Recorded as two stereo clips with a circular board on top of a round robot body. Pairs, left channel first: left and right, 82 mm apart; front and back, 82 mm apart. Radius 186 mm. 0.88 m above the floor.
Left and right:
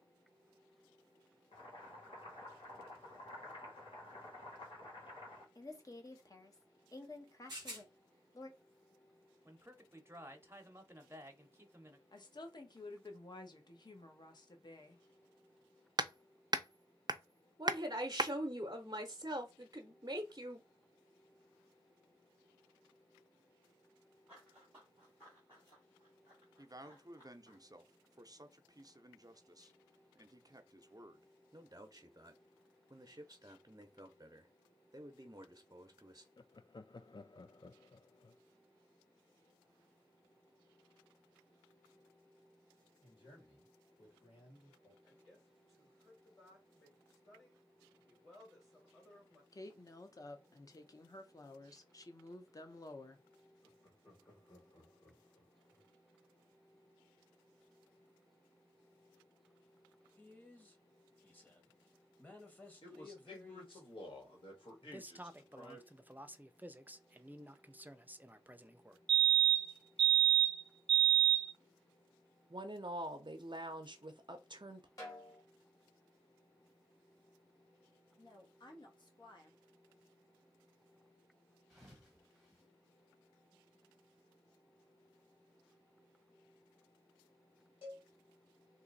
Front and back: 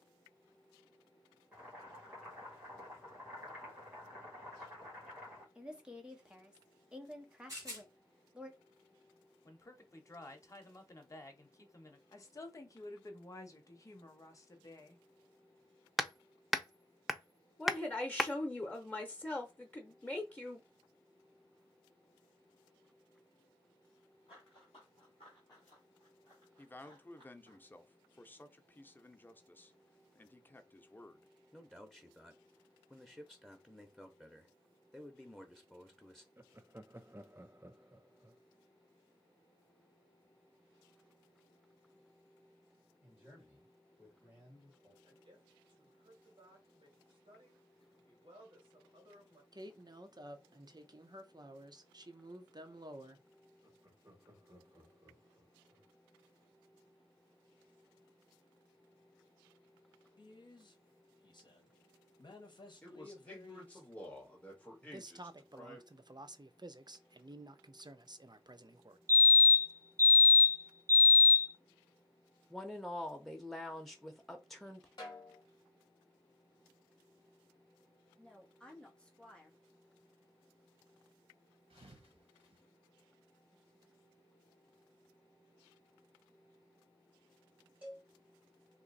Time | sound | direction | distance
1.5 | boiling | 100° left | 2.5 m
5.5 | a woman speaking | 105° left | 1.0 m
7.5 | a rattle | 135° right | 0.6 m
9.4 | a man speaking | 40° right | 1.0 m
12.1 | a woman speaking | 50° left | 0.8 m
16.0 | hammering | 95° right | 0.6 m
17.6 | a woman speaking | 70° right | 0.8 m
24.3 | running footsteps | 10° right | 1.1 m
26.6 | a man speaking | 65° right | 0.7 m
31.5 | a man speaking | 90° right | 0.8 m
36.4 | laughter | 120° left | 0.5 m
43.0 | a man speaking | 100° left | 2 m
45.0 | a woman speaking | 145° left | 1.8 m
49.5 | a woman speaking | 140° left | 0.7 m
53.6 | laughter | 130° left | 1.7 m
60.2 | a man speaking | 20° left | 1.2 m
62.8 | a man speaking | 70° left | 1.5 m
64.8 | a man speaking | 160° right | 0.5 m
69.1 | a fire alarm | 160° left | 1.9 m
72.5 | a woman speaking | 90° right | 0.6 m
75.0 | a snare drum | 40° left | 1.6 m
78.2 | a woman speaking | 75° left | 1.3 m
81.7 | a thud | straight behind | 0.8 m
87.8 | a cowbell | 105° left | 2.5 m